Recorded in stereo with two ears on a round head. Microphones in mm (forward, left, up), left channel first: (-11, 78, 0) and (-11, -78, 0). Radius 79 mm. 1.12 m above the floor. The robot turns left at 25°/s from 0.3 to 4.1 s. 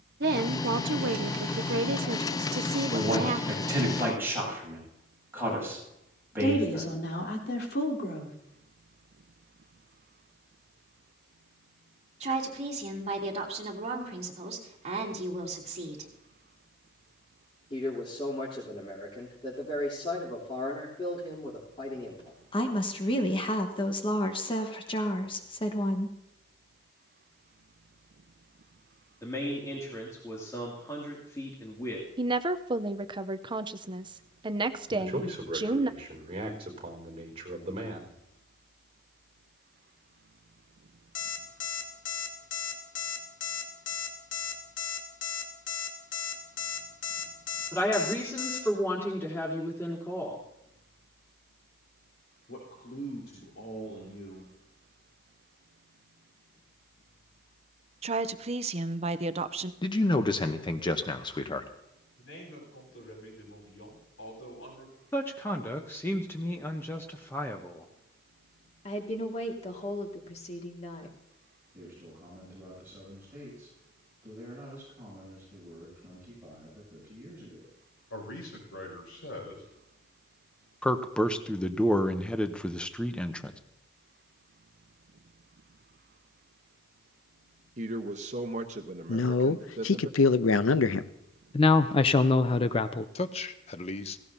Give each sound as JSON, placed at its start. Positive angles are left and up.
{"t": 0.2, "sound": "a woman speaking", "azimuth_deg": -60, "distance_m": 1.3}
{"t": 2.9, "sound": "a man speaking", "side_deg": -45, "distance_m": 8.5}
{"t": 6.4, "sound": "a woman speaking", "side_deg": 65, "distance_m": 3.5}
{"t": 12.2, "sound": "a woman speaking", "side_deg": -40, "distance_m": 3.0}
{"t": 17.7, "sound": "a man speaking", "side_deg": 30, "distance_m": 3.5}
{"t": 22.5, "sound": "a woman speaking", "side_deg": 30, "distance_m": 1.1}
{"t": 29.2, "sound": "a man speaking", "side_deg": 20, "distance_m": 2.5}
{"t": 32.2, "sound": "a woman speaking", "side_deg": -25, "distance_m": 0.6}
{"t": 34.9, "sound": "a man speaking", "side_deg": -35, "distance_m": 4.5}
{"t": 41.1, "sound": "an alarm clock", "side_deg": 80, "distance_m": 2.0}
{"t": 47.7, "sound": "a woman speaking", "side_deg": 15, "distance_m": 3.5}
{"t": 52.5, "sound": "a man speaking", "side_deg": 70, "distance_m": 4.0}
{"t": 58.0, "sound": "a woman speaking", "side_deg": -35, "distance_m": 0.6}
{"t": 59.8, "sound": "a man speaking", "side_deg": 25, "distance_m": 0.8}
{"t": 62.2, "sound": "a man speaking", "side_deg": 85, "distance_m": 9.0}
{"t": 65.1, "sound": "a man speaking", "side_deg": 15, "distance_m": 0.8}
{"t": 68.8, "sound": "a woman speaking", "side_deg": 35, "distance_m": 2.0}
{"t": 71.7, "sound": "a man speaking", "side_deg": -15, "distance_m": 8.5}
{"t": 78.1, "sound": "a man speaking", "side_deg": 80, "distance_m": 6.0}
{"t": 80.8, "sound": "a man speaking", "side_deg": 5, "distance_m": 0.7}
{"t": 87.8, "sound": "a man speaking", "side_deg": -40, "distance_m": 1.0}
{"t": 89.1, "sound": "a man speaking", "side_deg": 85, "distance_m": 0.6}
{"t": 91.5, "sound": "a man speaking", "side_deg": 30, "distance_m": 0.5}
{"t": 93.2, "sound": "a man speaking", "side_deg": 35, "distance_m": 0.8}